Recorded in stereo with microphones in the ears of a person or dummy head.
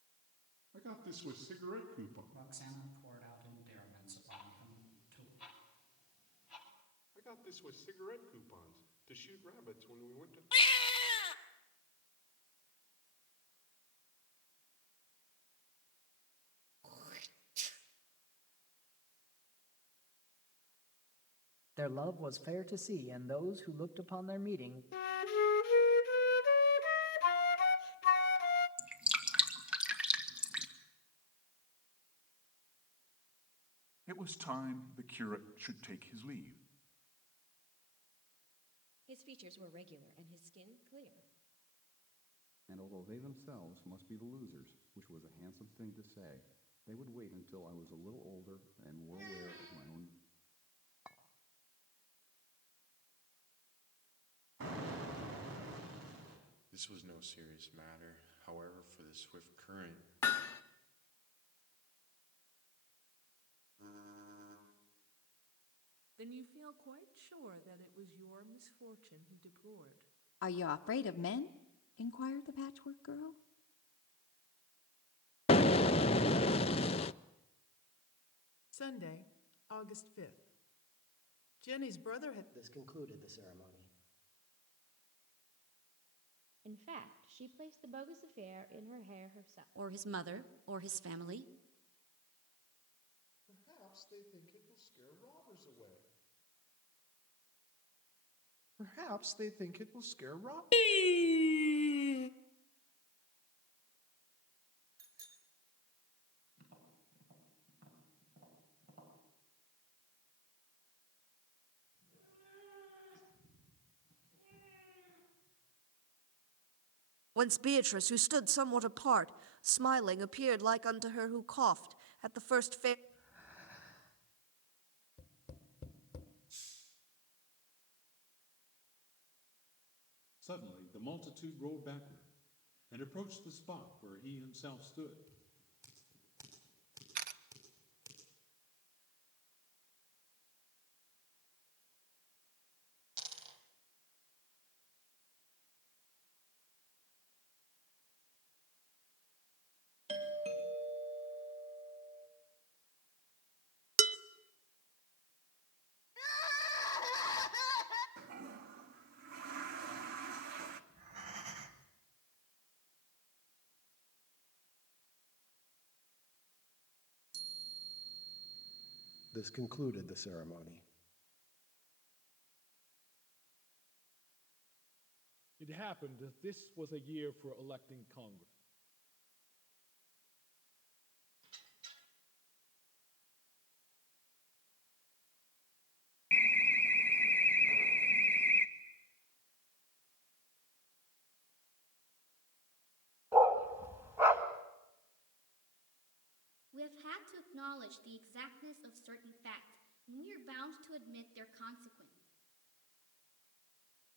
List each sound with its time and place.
0.7 s a man speaking: 65° right (ahead or behind), 3 m
2.3 s a man speaking: 60° right (ahead or behind), 9.5 m
4.3 s ticking: 5° right (ahead or behind), 7 m
7.2 s a man speaking: 10° left (ahead or behind), 3.5 m
10.5 s a baby crying: 25° left (ahead or behind), 1.3 m
16.8 s throat clearing: 40° right (ahead or behind), 1.3 m
21.8 s a man speaking: 15° right (ahead or behind), 1.0 m
24.9 s a flute: 50° left (ahead or behind), 0.7 m
28.8 s dripping: 10° right (ahead or behind), 2 m
34.1 s a man speaking: 10° right (ahead or behind), 1.5 m
39.1 s a woman speaking: 35° right (ahead or behind), 2 m
42.7 s a man speaking: 15° right (ahead or behind), 1.2 m
49.1 s a child speaking: 20° right (ahead or behind), 8 m
51.1 s a clink: 5° right (ahead or behind), 1.5 m
54.6 s an explosion: 80° right, 6 m
56.7 s a man speaking: 50° right (ahead or behind), 2.5 m
60.2 s hammering: 15° left (ahead or behind), 1.1 m
63.8 s typing on a keyboard: 50° right (ahead or behind), 4 m
66.2 s a woman speaking: 65° right (ahead or behind), 1.7 m
70.4 s a woman speaking: 75° left (ahead or behind), 0.8 m
75.5 s an explosion: 30° left (ahead or behind), 0.5 m
78.7 s a woman speaking: 65° left (ahead or behind), 1.0 m
82.5 s a man speaking: 15° right (ahead or behind), 3.5 m
86.7 s a woman speaking: 40° right (ahead or behind), 1.1 m
89.8 s a woman speaking: 80° right, 1.3 m
93.5 s a man speaking: 20° left (ahead or behind), 6 m
98.8 s a man speaking: 15° right (ahead or behind), 1.7 m
100.7 s singing: 35° left (ahead or behind), 1.0 m
105.0 s a bicycle bell: 20° right (ahead or behind), 4.5 m
106.6 s tapping: 50° right (ahead or behind), 7 m
112.0 s a cat meowing: 45° right (ahead or behind), 8.5 m
117.4 s a woman speaking: 85° right, 0.5 m
123.0 s breathing: 10° right (ahead or behind), 9 m
125.2 s tapping: 35° left (ahead or behind), 1.5 m
126.5 s a hiss: 60° right (ahead or behind), 9 m
130.4 s a man speaking: 10° left (ahead or behind), 1.9 m
135.3 s scissors: 20° right (ahead or behind), 7 m
137.2 s a camera shutter: 40° right (ahead or behind), 0.9 m
143.2 s a dropped coin: 30° right (ahead or behind), 3 m
150.1 s a doorbell: 40° right (ahead or behind), 4 m
154.0 s dishes clattering: 50° right (ahead or behind), 0.6 m
156.2 s crying: 25° left (ahead or behind), 1.5 m
158.2 s a toilet flushing: 60° right (ahead or behind), 1.5 m
160.9 s breathing: 45° right (ahead or behind), 2 m
167.3 s a chime: 60° right (ahead or behind), 5 m
169.3 s a man speaking: 10° left (ahead or behind), 1.1 m
175.6 s a man speaking: 10° right (ahead or behind), 0.7 m
181.4 s a squeak: 35° right (ahead or behind), 1.9 m
186.3 s an alarm: 5° left (ahead or behind), 1.0 m
193.3 s a dog barking: 10° right (ahead or behind), 1.8 m
196.7 s a woman speaking: 65° right (ahead or behind), 3 m